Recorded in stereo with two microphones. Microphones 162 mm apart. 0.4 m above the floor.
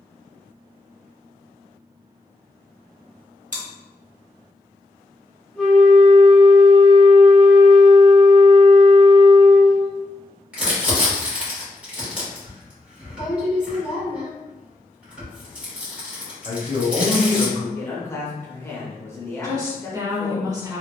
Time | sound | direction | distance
3.5 | chewing | 50° right (ahead or behind) | 0.9 m
5.5 | a flute | centre (ahead or behind) | 1.5 m
10.5 | crumpling | 10° right (ahead or behind) | 1.5 m
16.4 | a man speaking | 10° right (ahead or behind) | 1.9 m
17.8 | a man speaking | 15° left (ahead or behind) | 0.9 m
19.4 | a woman speaking | 20° right (ahead or behind) | 0.9 m